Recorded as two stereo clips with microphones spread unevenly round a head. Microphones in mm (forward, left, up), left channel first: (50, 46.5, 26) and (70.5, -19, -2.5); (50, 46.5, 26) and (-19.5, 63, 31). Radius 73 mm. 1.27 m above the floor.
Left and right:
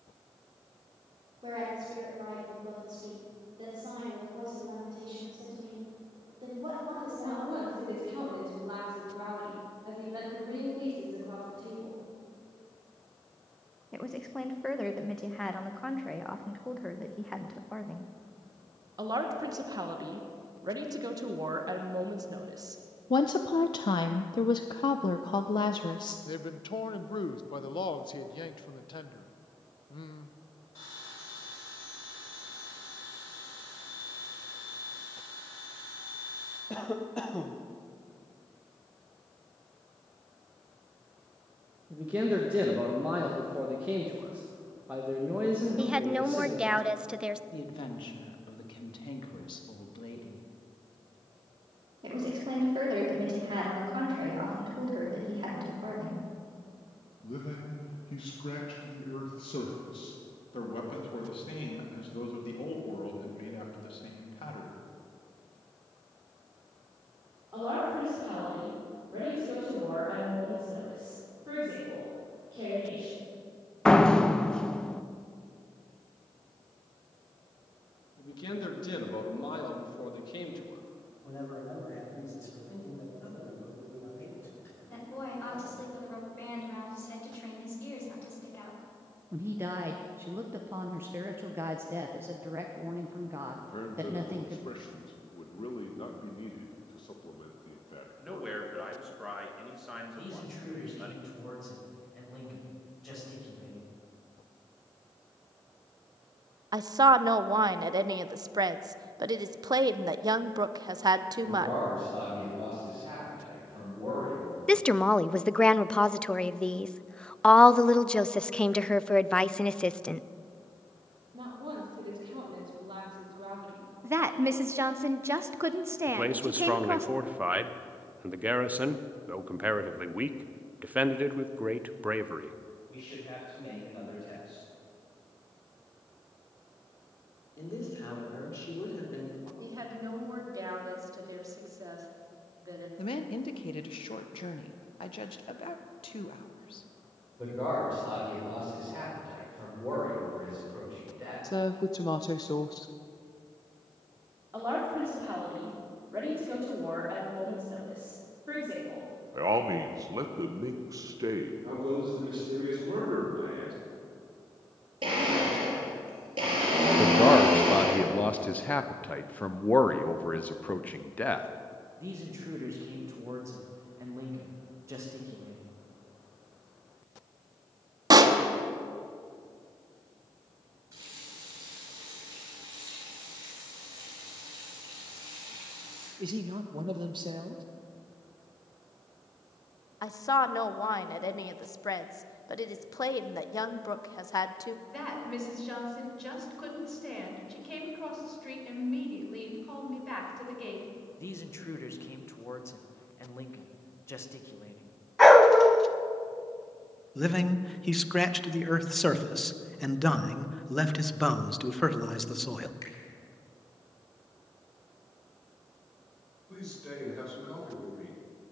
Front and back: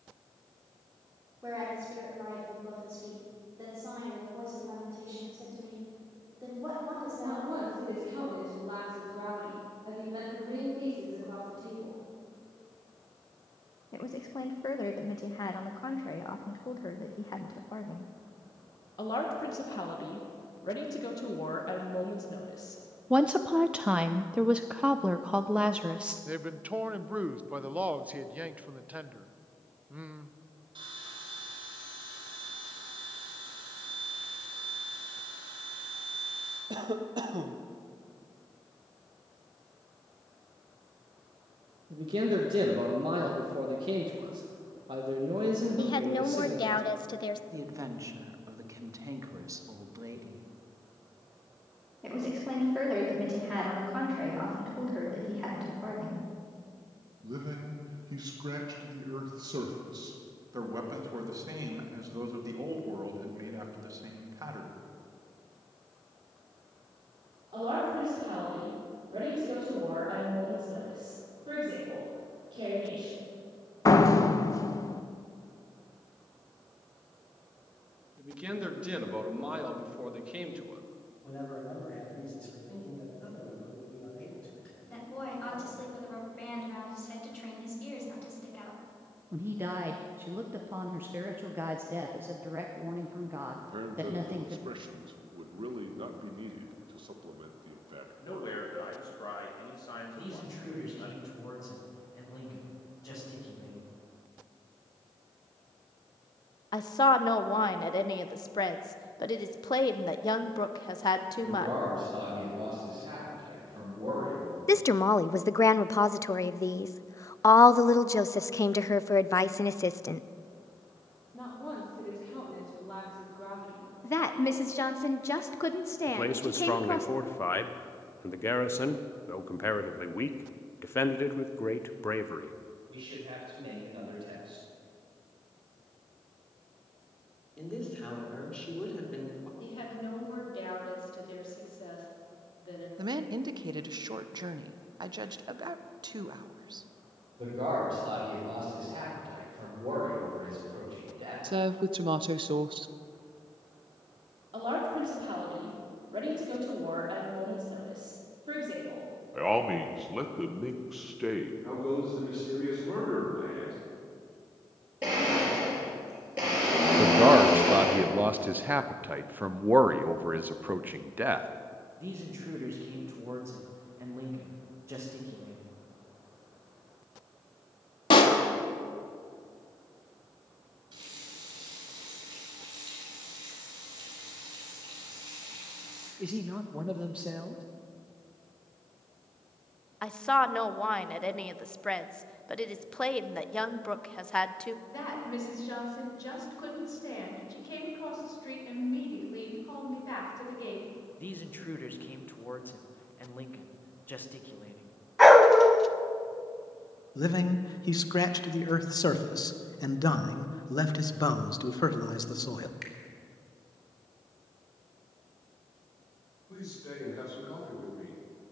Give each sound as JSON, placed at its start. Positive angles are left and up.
{"t": 1.4, "sound": "a woman speaking", "azimuth_deg": -120, "distance_m": 3.5}
{"t": 7.2, "sound": "a woman speaking", "azimuth_deg": -140, "distance_m": 3.0}
{"t": 13.9, "sound": "a woman speaking", "azimuth_deg": 25, "distance_m": 0.8}
{"t": 19.0, "sound": "a woman speaking", "azimuth_deg": -60, "distance_m": 1.3}
{"t": 23.1, "sound": "a woman speaking", "azimuth_deg": 90, "distance_m": 0.5}
{"t": 26.2, "sound": "a man speaking", "azimuth_deg": 95, "distance_m": 0.8}
{"t": 30.8, "sound": "a bell", "azimuth_deg": 180, "distance_m": 4.5}
{"t": 36.7, "sound": "a cough", "azimuth_deg": -160, "distance_m": 0.8}
{"t": 41.9, "sound": "a man speaking", "azimuth_deg": -150, "distance_m": 1.0}
{"t": 45.8, "sound": "a woman speaking", "azimuth_deg": 0, "distance_m": 0.8}
{"t": 47.5, "sound": "a woman speaking", "azimuth_deg": 120, "distance_m": 1.4}
{"t": 52.0, "sound": "a woman speaking", "azimuth_deg": -105, "distance_m": 3.5}
{"t": 57.2, "sound": "a man speaking", "azimuth_deg": 145, "distance_m": 1.5}
{"t": 60.5, "sound": "a man speaking", "azimuth_deg": 130, "distance_m": 2.5}
{"t": 67.5, "sound": "a woman speaking", "azimuth_deg": -145, "distance_m": 4.5}
{"t": 73.8, "sound": "a door slam", "azimuth_deg": 30, "distance_m": 0.8}
{"t": 78.2, "sound": "a man speaking", "azimuth_deg": 90, "distance_m": 1.8}
{"t": 81.2, "sound": "a man speaking", "azimuth_deg": 50, "distance_m": 6.0}
{"t": 84.9, "sound": "a woman speaking", "azimuth_deg": 45, "distance_m": 5.0}
{"t": 89.3, "sound": "a woman speaking", "azimuth_deg": -125, "distance_m": 0.8}
{"t": 93.6, "sound": "a man speaking", "azimuth_deg": 170, "distance_m": 1.3}
{"t": 98.2, "sound": "a man speaking", "azimuth_deg": 5, "distance_m": 1.9}
{"t": 100.1, "sound": "a man speaking", "azimuth_deg": 25, "distance_m": 5.5}
{"t": 106.7, "sound": "a woman speaking", "azimuth_deg": -60, "distance_m": 0.6}
{"t": 111.4, "sound": "a man speaking", "azimuth_deg": -135, "distance_m": 6.0}
{"t": 114.7, "sound": "a woman speaking", "azimuth_deg": 15, "distance_m": 0.5}
{"t": 121.3, "sound": "a woman speaking", "azimuth_deg": -95, "distance_m": 2.5}
{"t": 124.0, "sound": "a woman speaking", "azimuth_deg": -60, "distance_m": 0.8}
{"t": 126.1, "sound": "a man speaking", "azimuth_deg": -50, "distance_m": 0.7}
{"t": 132.9, "sound": "a man speaking", "azimuth_deg": 175, "distance_m": 5.0}
{"t": 137.6, "sound": "a woman speaking", "azimuth_deg": 65, "distance_m": 4.5}
{"t": 139.6, "sound": "a woman speaking", "azimuth_deg": -35, "distance_m": 2.5}
{"t": 143.0, "sound": "a woman speaking", "azimuth_deg": 145, "distance_m": 0.8}
{"t": 147.4, "sound": "a man speaking", "azimuth_deg": -155, "distance_m": 5.5}
{"t": 151.4, "sound": "a woman speaking", "azimuth_deg": 175, "distance_m": 0.5}
{"t": 154.5, "sound": "a woman speaking", "azimuth_deg": -145, "distance_m": 3.0}
{"t": 159.3, "sound": "a man speaking", "azimuth_deg": -105, "distance_m": 0.9}
{"t": 161.6, "sound": "a man speaking", "azimuth_deg": -110, "distance_m": 4.0}
{"t": 165.0, "sound": "a blender", "azimuth_deg": -115, "distance_m": 4.5}
{"t": 167.0, "sound": "a man speaking", "azimuth_deg": -155, "distance_m": 0.6}
{"t": 172.0, "sound": "a man speaking", "azimuth_deg": -125, "distance_m": 1.7}
{"t": 178.1, "sound": "a pop", "azimuth_deg": -35, "distance_m": 1.0}
{"t": 180.9, "sound": "a running tap", "azimuth_deg": -145, "distance_m": 3.5}
{"t": 186.2, "sound": "a man speaking", "azimuth_deg": -110, "distance_m": 0.9}
{"t": 190.0, "sound": "a woman speaking", "azimuth_deg": 65, "distance_m": 0.8}
{"t": 194.9, "sound": "a woman speaking", "azimuth_deg": 25, "distance_m": 5.0}
{"t": 201.2, "sound": "a man speaking", "azimuth_deg": 50, "distance_m": 1.5}
{"t": 205.2, "sound": "a dog barking", "azimuth_deg": 90, "distance_m": 0.7}
{"t": 207.2, "sound": "a man speaking", "azimuth_deg": 20, "distance_m": 1.0}
{"t": 212.8, "sound": "a finger snap", "azimuth_deg": 75, "distance_m": 4.0}
{"t": 216.5, "sound": "a man speaking", "azimuth_deg": 30, "distance_m": 4.5}